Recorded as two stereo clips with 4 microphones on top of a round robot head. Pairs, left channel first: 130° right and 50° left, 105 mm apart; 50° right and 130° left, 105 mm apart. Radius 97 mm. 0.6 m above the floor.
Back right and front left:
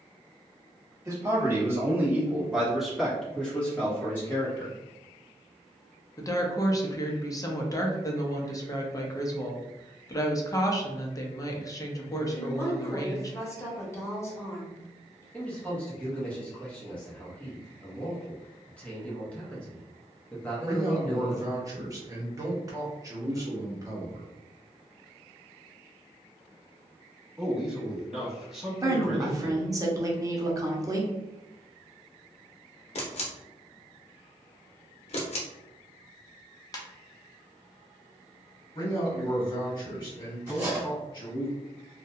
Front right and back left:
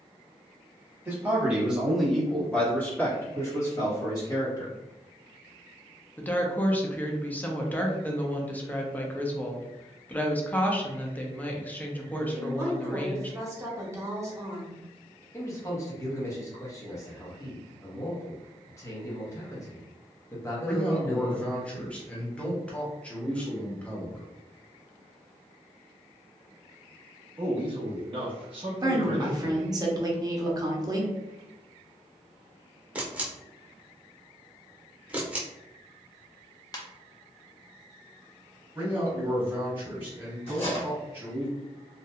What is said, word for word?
His poverty was only equalled by the respect which was felt for his character. The dark horse appeared to be somewhat darker than the one described by Griswold, but I was cautioned that they might exchange a horse for one on the range. In one corner thrust up a doll's arm. In response to Gilgamesh's question as to how he, a mortal, attained immortality, the Babylonian Bring out your vouchers and don't talk Jerusalem power. Oh, easily enough. Something Burn them, my friend, said Blakeney laconically. Bring out your vouchers and don't talk Jerusalem.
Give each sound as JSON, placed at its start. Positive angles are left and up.
{"t": 1.1, "sound": "a man speaking", "azimuth_deg": 75, "distance_m": 1.4}
{"t": 6.2, "sound": "a woman speaking", "azimuth_deg": -110, "distance_m": 0.7}
{"t": 12.3, "sound": "a woman speaking", "azimuth_deg": 180, "distance_m": 1.1}
{"t": 15.3, "sound": "a man speaking", "azimuth_deg": -65, "distance_m": 1.0}
{"t": 20.6, "sound": "a man speaking", "azimuth_deg": 20, "distance_m": 1.0}
{"t": 27.4, "sound": "a man speaking", "azimuth_deg": 135, "distance_m": 1.1}
{"t": 28.8, "sound": "a woman speaking", "azimuth_deg": 95, "distance_m": 0.8}
{"t": 33.0, "sound": "a camera shutter", "azimuth_deg": -150, "distance_m": 0.8}
{"t": 36.7, "sound": "a ringtone", "azimuth_deg": -90, "distance_m": 0.7}
{"t": 38.8, "sound": "a man speaking", "azimuth_deg": -165, "distance_m": 1.2}
{"t": 40.5, "sound": "cutlery clinking", "azimuth_deg": -20, "distance_m": 1.6}